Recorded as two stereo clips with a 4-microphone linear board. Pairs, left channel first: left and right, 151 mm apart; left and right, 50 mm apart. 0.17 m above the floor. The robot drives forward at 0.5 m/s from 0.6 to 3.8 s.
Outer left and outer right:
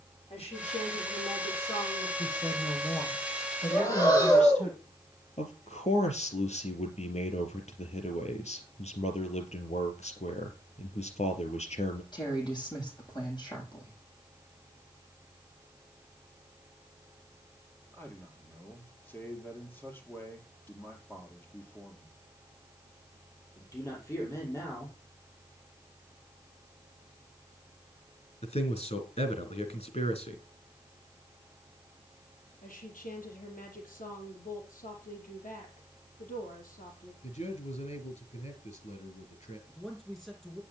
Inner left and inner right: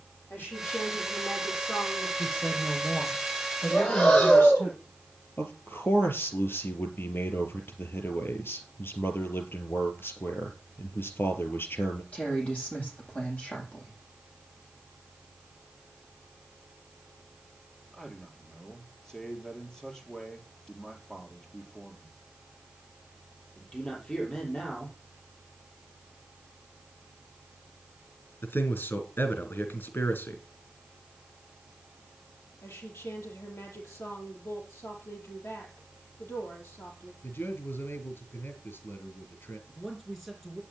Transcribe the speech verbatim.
as she said in the magic song that she said no more. But everyone understood. Of course Lucy would be made over to the Hittaways, whose mother lived in Warwick Square, and whose father was chairman. Terry dismissed the plan sharply. I do not know, save that in such way did my fathers before me. Do not fear men now. The thing was so evidently a conspiracy. As she chanted her magic song, the bolt softly drew back. The door softly. The judge was unable to connect this letter with the trip. Once we set to work,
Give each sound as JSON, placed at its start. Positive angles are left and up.
{"t": 0.3, "sound": "a woman speaking", "side_deg": 45, "distance_m": 7.0}
{"t": 2.2, "sound": "a woman speaking", "side_deg": 55, "distance_m": 7.0}
{"t": 3.7, "sound": "breathing", "side_deg": 25, "distance_m": 5.5}
{"t": 5.4, "sound": "a man speaking", "side_deg": 50, "distance_m": 3.0}
{"t": 12.1, "sound": "a woman speaking", "side_deg": 30, "distance_m": 8.0}
{"t": 17.9, "sound": "a man speaking", "side_deg": 15, "distance_m": 3.5}
{"t": 23.6, "sound": "a man speaking", "side_deg": 20, "distance_m": 6.0}
{"t": 28.4, "sound": "a man speaking", "side_deg": 50, "distance_m": 3.0}
{"t": 32.6, "sound": "a woman speaking", "side_deg": 70, "distance_m": 5.5}
{"t": 37.2, "sound": "a man speaking", "side_deg": 55, "distance_m": 3.0}
{"t": 39.7, "sound": "a man speaking", "side_deg": 5, "distance_m": 5.0}